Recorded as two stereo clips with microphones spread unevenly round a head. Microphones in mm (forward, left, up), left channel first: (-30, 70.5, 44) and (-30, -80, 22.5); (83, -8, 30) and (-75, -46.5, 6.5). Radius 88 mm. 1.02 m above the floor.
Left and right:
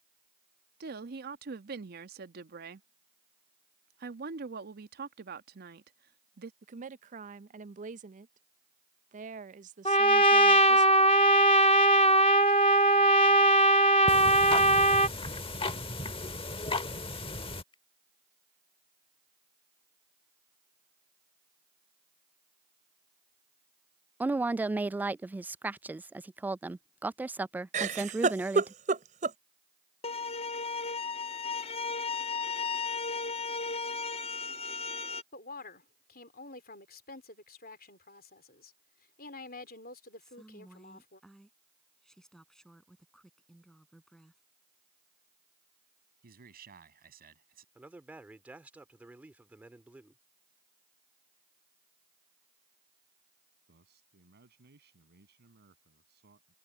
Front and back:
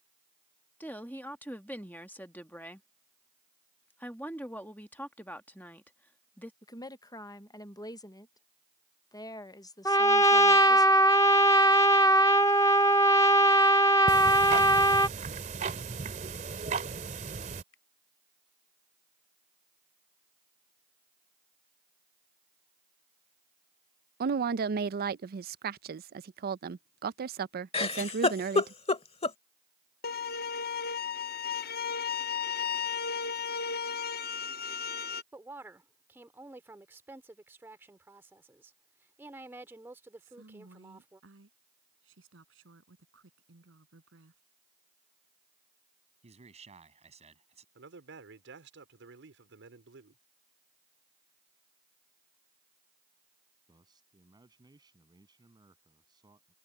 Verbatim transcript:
"Still, he ought to have been here," said Debray. "I wonder what will be talked about tonight. This to commit a crime and emblazon it. There is the sum total. Onawandah made light of his scratches, as he called them, got their supper, and sent Reuben early to... But water came only from expensive extraction processes, and I imagine most of the food Some came from off-water. I... She stopped short with a quick indraw of her breath. He's very shy, I said. It's... Another battery dashed up to the relief of the men in blue. Thus, the imagination of ancient America sought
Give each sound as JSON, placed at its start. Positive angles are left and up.
{"t": 0.8, "sound": "a woman speaking", "azimuth_deg": -65}
{"t": 6.6, "sound": "a woman speaking", "azimuth_deg": -55}
{"t": 9.8, "sound": "a trumpet", "azimuth_deg": 65}
{"t": 14.1, "sound": "ticking", "azimuth_deg": 140}
{"t": 17.7, "sound": "a finger snap", "azimuth_deg": 25}
{"t": 24.2, "sound": "a woman speaking", "azimuth_deg": -165}
{"t": 27.7, "sound": "a giggle", "azimuth_deg": -40}
{"t": 30.0, "sound": "a violin", "azimuth_deg": 40}
{"t": 35.3, "sound": "a woman speaking", "azimuth_deg": 115}
{"t": 40.2, "sound": "a woman speaking", "azimuth_deg": 175}
{"t": 46.2, "sound": "a man speaking", "azimuth_deg": -115}
{"t": 47.8, "sound": "a man speaking", "azimuth_deg": -170}
{"t": 53.7, "sound": "a man speaking", "azimuth_deg": -100}